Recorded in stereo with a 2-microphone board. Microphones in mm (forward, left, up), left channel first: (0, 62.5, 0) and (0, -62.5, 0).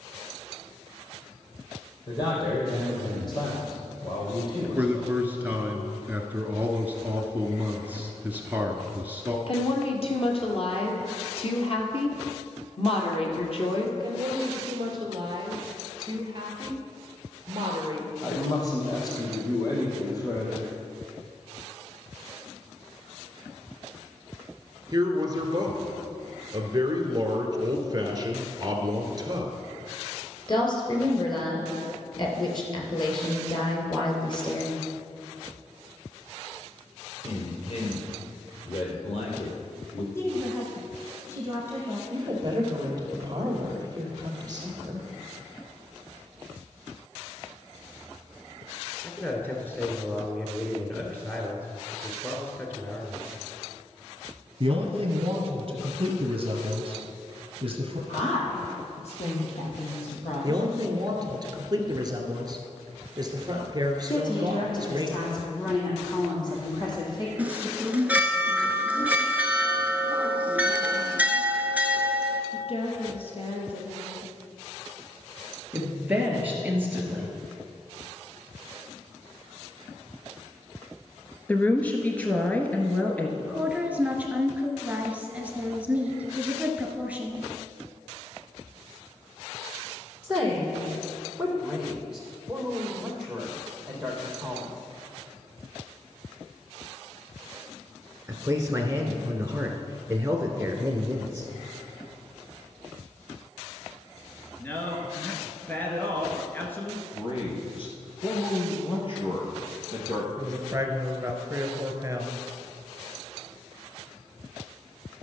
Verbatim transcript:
The doctor then opened his eyes, while we too. For the first time, after all those awful months, his heart was soft. Can one be too much alive, too happy? Moderate your joy. Can one be too much alive, too happy? Moderate. I mustn't ask you to do anything further. Here was her boat, a very large, old-fashioned, oblong tub. Dost remember, lad, at which appellation he died wildly staring? In, in, red blanket. With leave her husband. She dropped her head. You had better go into the parlor if you're come to supper. I cannot attempt to say how long we have waited in utter silence. It's far such an hour. The only thing wanting to complete the resemblance is the foot. Ah! exclaimed the captain in surprise. The only thing wanting to complete the resemblance is the front pair of stone dogs. His eyes were running on columns of impressive figures. It vanished instantly. The room should be dry and well aired. Order as much uncooked rice as there is meat, with a good proportion. Say, what brains, formerly lecturer at Dartmouth College. I placed my hand upon the heart and held it there many minutes. No, not bad at all. Absolute brains, formerly lecturer at Dartmouth. It was a fragment of about three or four pounds.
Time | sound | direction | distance
2.1 | a man speaking | 35° left (ahead or behind) | 4 m
4.8 | a man speaking | 15° right (ahead or behind) | 1.1 m
9.5 | a woman speaking | 50° left (ahead or behind) | 2 m
14.0 | a woman speaking | 35° right (ahead or behind) | 2 m
18.2 | a man speaking | 30° left (ahead or behind) | 3 m
24.9 | a man speaking | 35° right (ahead or behind) | 1.3 m
30.5 | a woman speaking | 35° left (ahead or behind) | 2.5 m
37.2 | a man speaking | 50° left (ahead or behind) | 3 m
40.1 | a woman speaking | 20° left (ahead or behind) | 3.5 m
42.1 | a woman speaking | 35° right (ahead or behind) | 2.5 m
49.0 | a man speaking | 15° left (ahead or behind) | 1.4 m
54.6 | a man speaking | 45° right (ahead or behind) | 1.5 m
58.1 | a woman speaking | 60° left (ahead or behind) | 3.5 m
60.4 | a man speaking | 35° right (ahead or behind) | 1.4 m
64.1 | a woman speaking | 35° left (ahead or behind) | 3.5 m
67.4 | a chime | 15° right (ahead or behind) | 0.8 m
72.5 | a woman speaking | 50° left (ahead or behind) | 2 m
75.7 | a woman speaking | 15° right (ahead or behind) | 2.5 m
81.5 | a woman speaking | 15° left (ahead or behind) | 1.3 m
83.4 | a woman speaking | 10° right (ahead or behind) | 1.2 m
90.2 | a woman speaking | 5° left (ahead or behind) | 4 m
91.6 | a man speaking | 5° right (ahead or behind) | 3.5 m
98.3 | a man speaking | 20° right (ahead or behind) | 1.1 m
104.6 | a man speaking | 15° left (ahead or behind) | 1.4 m
107.1 | a man speaking | 45° left (ahead or behind) | 2.5 m
110.4 | a man speaking | 25° right (ahead or behind) | 1.2 m